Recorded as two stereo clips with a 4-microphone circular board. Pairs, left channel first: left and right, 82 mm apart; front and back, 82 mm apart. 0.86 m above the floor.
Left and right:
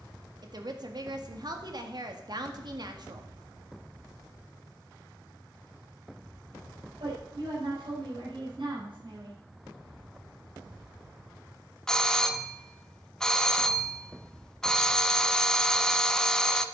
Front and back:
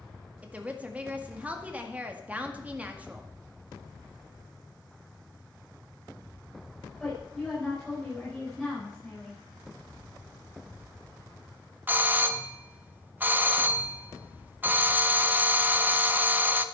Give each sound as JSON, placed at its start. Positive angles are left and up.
{"t": 0.4, "sound": "a woman speaking", "azimuth_deg": -110, "distance_m": 1.8}
{"t": 7.0, "sound": "a woman speaking", "azimuth_deg": -80, "distance_m": 5.0}
{"t": 11.9, "sound": "a doorbell", "azimuth_deg": 160, "distance_m": 0.7}